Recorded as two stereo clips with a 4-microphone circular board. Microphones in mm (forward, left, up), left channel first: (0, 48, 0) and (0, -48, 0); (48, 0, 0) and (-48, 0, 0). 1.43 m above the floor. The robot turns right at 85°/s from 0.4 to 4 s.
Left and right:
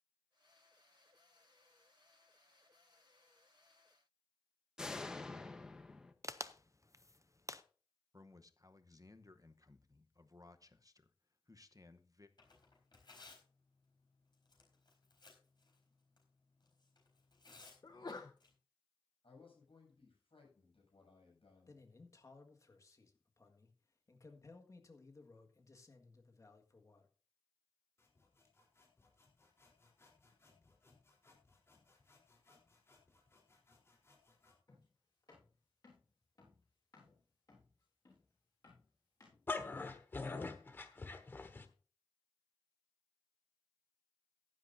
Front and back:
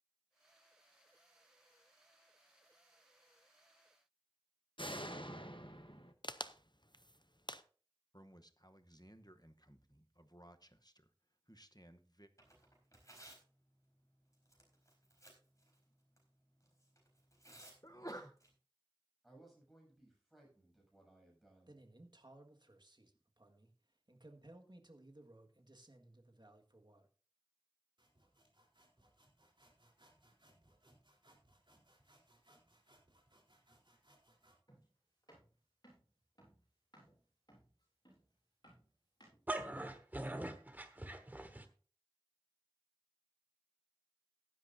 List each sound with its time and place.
4.8 s a door slam: 10° right, 1.0 m
6.2 s a crack: 35° right, 0.6 m
8.1 s a man speaking: 40° right, 0.9 m
12.4 s tearing paper: 55° left, 4 m
17.8 s a sneeze: 50° left, 0.8 m
19.2 s a man speaking: 90° left, 7.5 m
21.7 s a man speaking: 145° left, 1.7 m
28.0 s sawing: 150° left, 4 m
34.7 s footsteps: 45° left, 9.5 m; by 40.5 s 40° left, 6.5 m
39.5 s a dog barking: 130° left, 1.2 m